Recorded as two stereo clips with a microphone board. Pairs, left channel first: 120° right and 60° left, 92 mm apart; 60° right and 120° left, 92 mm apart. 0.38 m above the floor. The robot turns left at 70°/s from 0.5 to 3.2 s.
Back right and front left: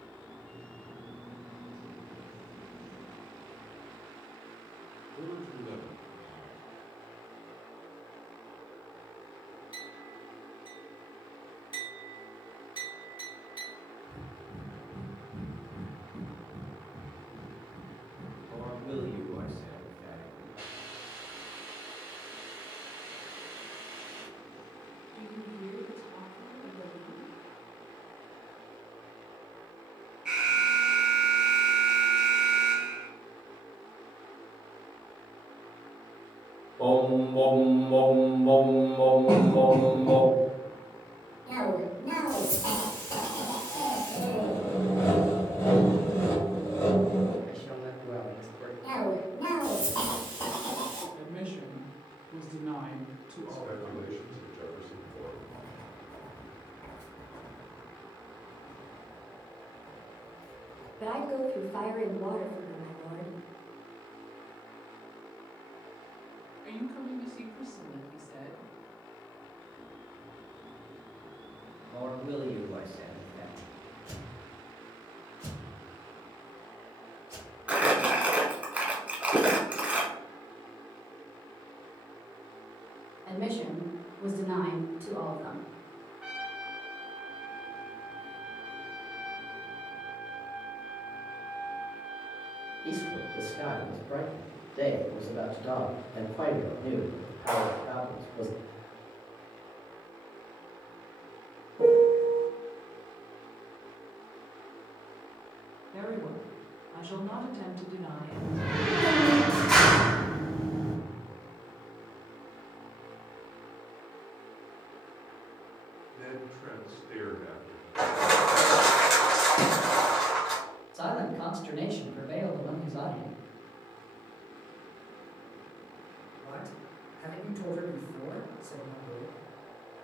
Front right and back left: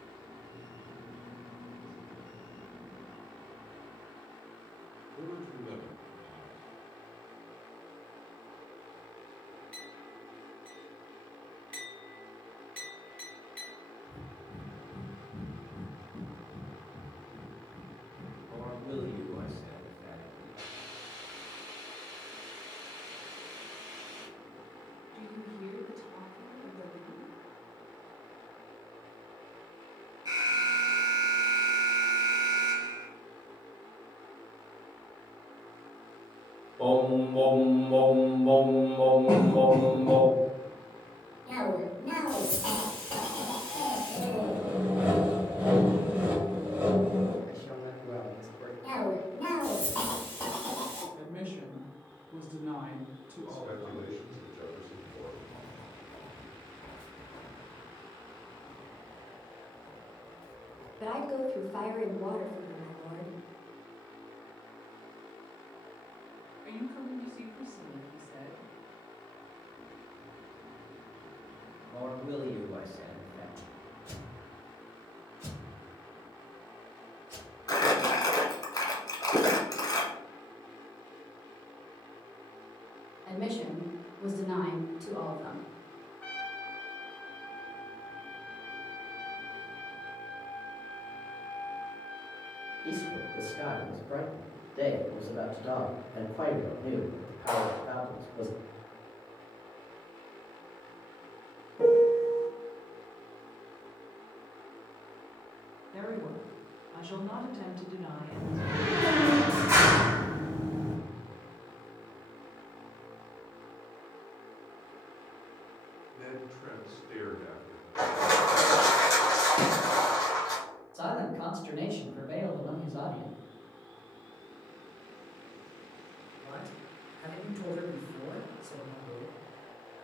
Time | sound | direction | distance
5.2 | a man speaking | 80° left | 0.8 m
9.7 | a clink | 135° right | 2.0 m
14.1 | breathing | 15° left | 1.1 m
18.5 | a man speaking | 105° left | 0.9 m
20.6 | a hiss | 115° left | 1.8 m
25.1 | a woman speaking | 145° right | 0.8 m
30.2 | an alarm | 140° left | 0.7 m
36.8 | singing | 145° right | 1.6 m
39.3 | a cough | 105° right | 1.6 m
41.5 | a cough | 130° right | 1.8 m
44.1 | sawing | 170° right | 0.8 m
47.5 | a man speaking | 40° right | 0.9 m
48.8 | a cough | 120° right | 1.7 m
51.1 | a woman speaking | 110° left | 0.8 m
53.5 | a man speaking | 80° right | 0.9 m
55.0 | writing | 75° right | 1.5 m
61.0 | a woman speaking | 145° right | 0.8 m
66.6 | a woman speaking | 160° left | 0.8 m
71.9 | a man speaking | 5° left | 1.1 m
73.6 | a whoosh | 80° left | 1.2 m
77.7 | crumpling | 15° right | 0.8 m
83.2 | a woman speaking | 40° left | 1.2 m
86.2 | a trumpet | 5° right | 0.5 m
92.8 | a man speaking | 120° right | 1.5 m
97.5 | a clap | 115° left | 1.7 m
101.8 | a piano | 40° left | 0.6 m
105.9 | a woman speaking | 65° left | 1.0 m
108.3 | a door slam | 160° left | 0.7 m
116.1 | a man speaking | 10° left | 0.9 m
118.0 | crushing | 35° right | 1.1 m
119.6 | chopping | 100° left | 1.1 m
120.9 | a man speaking | 155° left | 1.5 m
126.4 | a man speaking | 145° right | 1.4 m